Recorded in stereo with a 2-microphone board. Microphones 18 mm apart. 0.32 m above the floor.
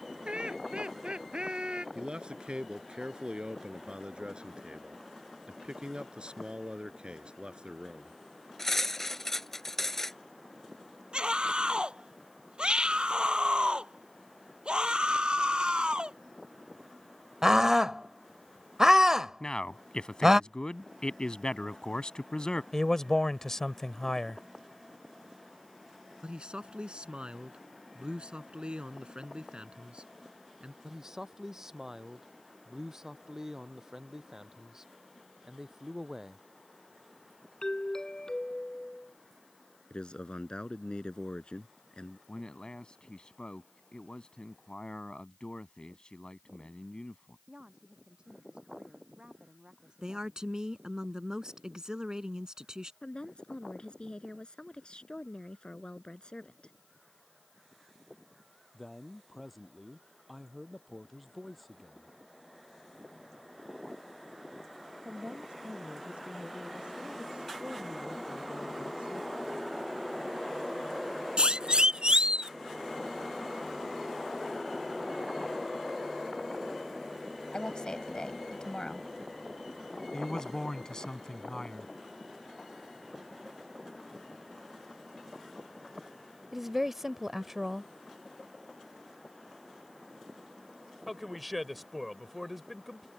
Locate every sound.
0.2 s laughter: 75° right (ahead or behind)
1.9 s a man speaking: 75° right (ahead or behind)
8.6 s cutlery clinking: 25° left (ahead or behind)
11.1 s a scream: 70° right (ahead or behind)
17.4 s a scream: 30° right (ahead or behind)
19.4 s a man speaking: 60° left (ahead or behind)
22.7 s a man speaking: 25° left (ahead or behind)
26.2 s a man speaking: 70° right (ahead or behind)
30.8 s a man speaking: 25° right (ahead or behind)
37.6 s a doorbell: 35° left (ahead or behind)
39.9 s a man speaking: 70° left (ahead or behind)
42.3 s a man speaking: 55° left (ahead or behind)
47.5 s a woman speaking: 55° right (ahead or behind)
50.0 s a woman speaking: 35° right (ahead or behind)
53.0 s a woman speaking: 60° left (ahead or behind)
58.7 s a man speaking: 5° left (ahead or behind)
65.0 s a woman speaking: 85° right
71.4 s a siren: 70° right (ahead or behind); by 72.5 s 60° right (ahead or behind)
77.5 s a woman speaking: 50° left (ahead or behind)
80.1 s a man speaking: 45° left (ahead or behind)
86.5 s a woman speaking: 20° right (ahead or behind)
91.1 s a man speaking: 5° right (ahead or behind)